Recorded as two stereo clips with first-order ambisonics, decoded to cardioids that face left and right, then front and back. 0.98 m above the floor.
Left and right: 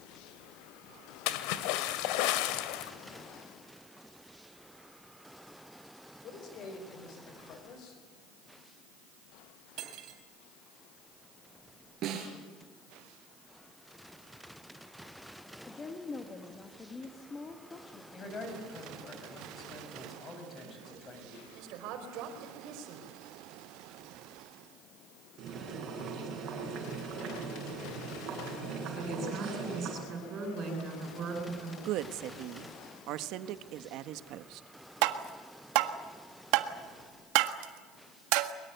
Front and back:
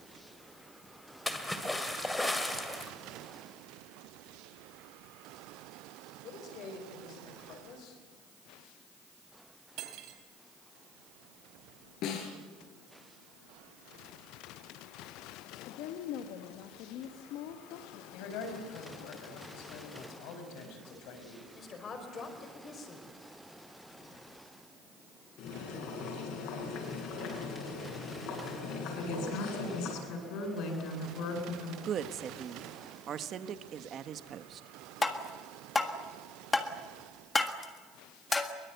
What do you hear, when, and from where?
1.3 s a splash: 80° left, 1.9 m
6.2 s a man speaking: 40° left, 4 m
9.8 s cutlery clinking: 135° right, 3.5 m
12.0 s a snare drum: 40° right, 5 m
15.7 s a woman speaking: 20° left, 1.8 m
18.1 s a man speaking: 25° left, 6.5 m
21.5 s a woman speaking: 60° right, 4.5 m
25.4 s boiling: 40° right, 6.5 m
28.9 s a woman speaking: 35° right, 9 m
31.9 s a woman speaking: 120° right, 1.3 m
35.0 s tapping: 80° right, 1.6 m